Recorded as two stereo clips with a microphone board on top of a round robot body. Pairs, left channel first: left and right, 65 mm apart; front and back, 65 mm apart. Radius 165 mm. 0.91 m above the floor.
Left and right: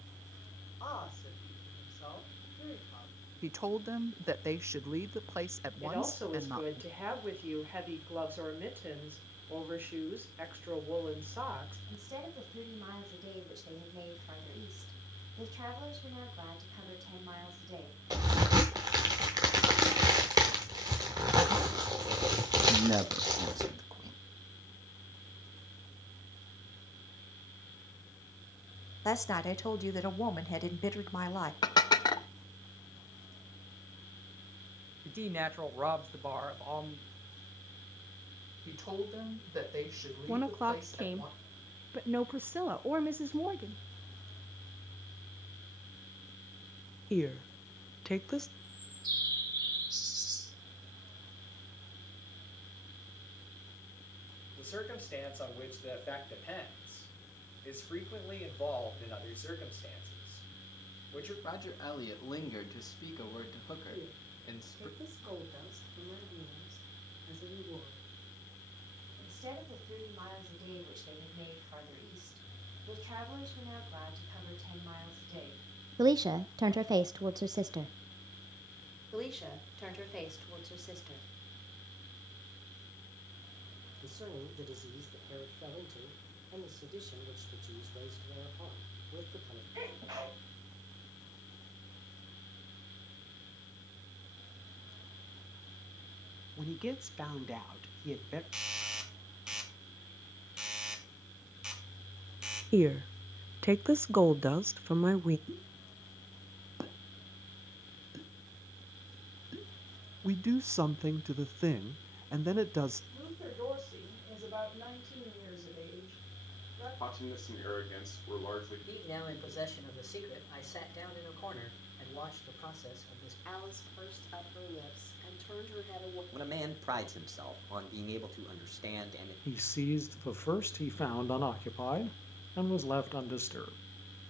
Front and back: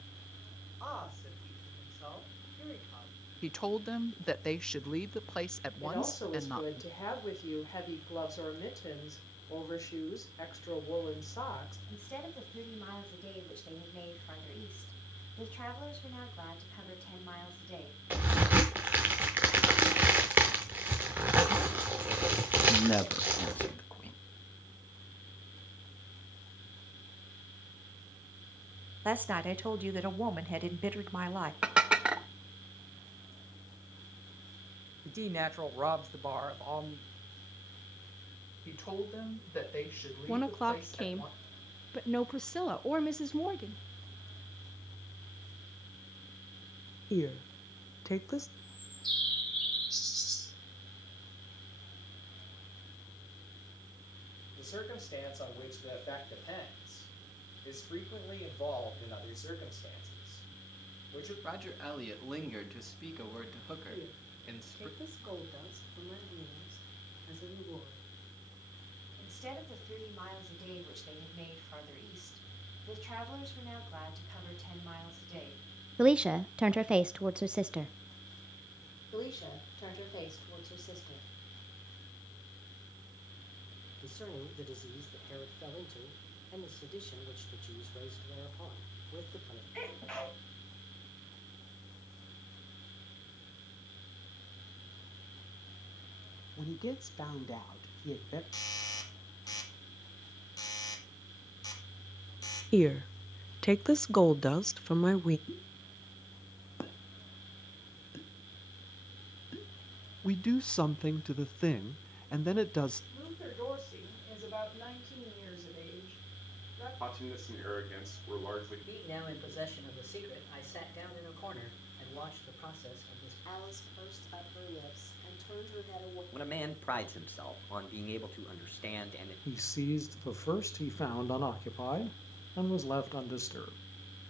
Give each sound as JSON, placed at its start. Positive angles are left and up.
{"t": 0.8, "sound": "a woman speaking", "azimuth_deg": 85, "distance_m": 4.5}
{"t": 3.4, "sound": "a woman speaking", "azimuth_deg": -75, "distance_m": 0.6}
{"t": 5.8, "sound": "a woman speaking", "azimuth_deg": -30, "distance_m": 3.0}
{"t": 11.9, "sound": "a woman speaking", "azimuth_deg": -70, "distance_m": 6.0}
{"t": 18.1, "sound": "a crack", "azimuth_deg": -130, "distance_m": 0.6}
{"t": 22.7, "sound": "a man speaking", "azimuth_deg": -65, "distance_m": 1.3}
{"t": 29.1, "sound": "a woman speaking", "azimuth_deg": 120, "distance_m": 1.3}
{"t": 31.6, "sound": "dishes clattering", "azimuth_deg": 105, "distance_m": 0.6}
{"t": 35.0, "sound": "a woman speaking", "azimuth_deg": -140, "distance_m": 1.4}
{"t": 38.6, "sound": "a woman speaking", "azimuth_deg": -60, "distance_m": 5.0}
{"t": 40.3, "sound": "a woman speaking", "azimuth_deg": -70, "distance_m": 0.9}
{"t": 47.1, "sound": "a woman speaking", "azimuth_deg": 5, "distance_m": 1.1}
{"t": 48.6, "sound": "a bird", "azimuth_deg": -85, "distance_m": 5.5}
{"t": 54.6, "sound": "a man speaking", "azimuth_deg": 25, "distance_m": 5.0}
{"t": 61.4, "sound": "a man speaking", "azimuth_deg": 90, "distance_m": 3.0}
{"t": 63.9, "sound": "a woman speaking", "azimuth_deg": -115, "distance_m": 4.5}
{"t": 69.2, "sound": "a woman speaking", "azimuth_deg": -90, "distance_m": 7.0}
{"t": 76.0, "sound": "a woman speaking", "azimuth_deg": -105, "distance_m": 0.5}
{"t": 79.1, "sound": "a woman speaking", "azimuth_deg": -5, "distance_m": 4.0}
{"t": 84.0, "sound": "a man speaking", "azimuth_deg": -75, "distance_m": 3.5}
{"t": 89.7, "sound": "a sneeze", "azimuth_deg": -80, "distance_m": 7.0}
{"t": 96.6, "sound": "a woman speaking", "azimuth_deg": -10, "distance_m": 1.5}
{"t": 98.5, "sound": "a doorbell", "azimuth_deg": -10, "distance_m": 2.5}
{"t": 102.7, "sound": "a woman speaking", "azimuth_deg": -75, "distance_m": 0.6}
{"t": 105.5, "sound": "a pop", "azimuth_deg": -55, "distance_m": 1.4}
{"t": 110.2, "sound": "a man speaking", "azimuth_deg": -70, "distance_m": 0.7}
{"t": 113.1, "sound": "a woman speaking", "azimuth_deg": -75, "distance_m": 6.0}
{"t": 117.0, "sound": "a man speaking", "azimuth_deg": 95, "distance_m": 3.5}
{"t": 118.9, "sound": "a man speaking", "azimuth_deg": 50, "distance_m": 5.0}
{"t": 123.5, "sound": "a woman speaking", "azimuth_deg": 20, "distance_m": 4.0}
{"t": 126.3, "sound": "a man speaking", "azimuth_deg": -60, "distance_m": 1.8}
{"t": 129.4, "sound": "a man speaking", "azimuth_deg": 40, "distance_m": 1.5}